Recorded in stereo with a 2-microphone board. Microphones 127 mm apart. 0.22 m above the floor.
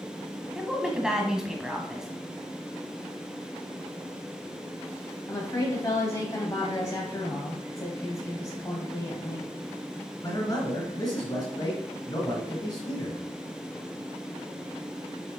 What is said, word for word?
It won't make a bad newspaper office. I'm afraid the fellas ain't gonna bother us after all, said Kingston disappointedly. But her mother, Missus Westlake, nobody could dispute her.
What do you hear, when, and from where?
0.6 s a woman speaking: 5° right (ahead or behind), 1.3 m
5.3 s a woman speaking: 30° left (ahead or behind), 1.2 m
10.2 s a man speaking: 30° left (ahead or behind), 2.0 m